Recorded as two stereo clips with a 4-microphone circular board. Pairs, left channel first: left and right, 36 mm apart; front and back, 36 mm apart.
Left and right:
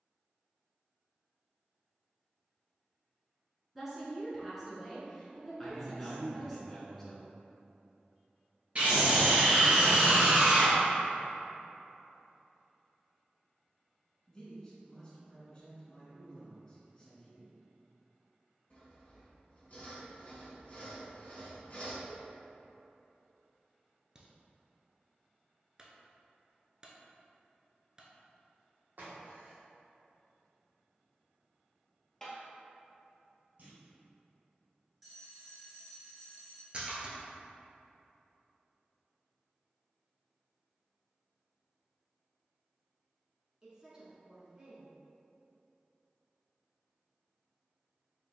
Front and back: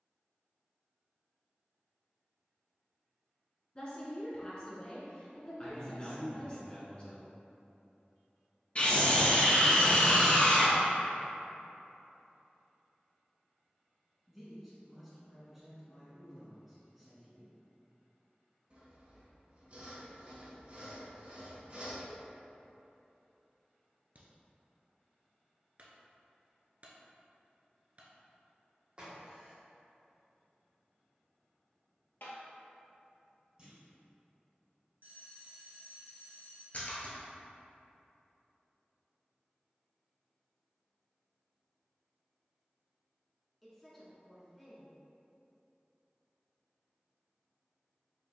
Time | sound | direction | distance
3.8 | a woman speaking | 10° right | 1.1 m
5.6 | a man speaking | 15° left | 1.3 m
8.8 | a scream | 45° right | 2.0 m
14.3 | a man speaking | 100° left | 1.1 m
18.7 | sawing | 130° left | 1.7 m
24.1 | a crack | 155° right | 0.9 m
25.8 | a clunk | 150° right | 0.7 m
29.0 | a crack | 120° right | 1.9 m
32.2 | tapping | 15° left | 1.0 m
33.6 | a clunk | 120° right | 1.9 m
35.0 | a bell | 175° right | 1.0 m
36.7 | a splash | 35° right | 1.2 m
43.6 | a woman speaking | 75° right | 1.0 m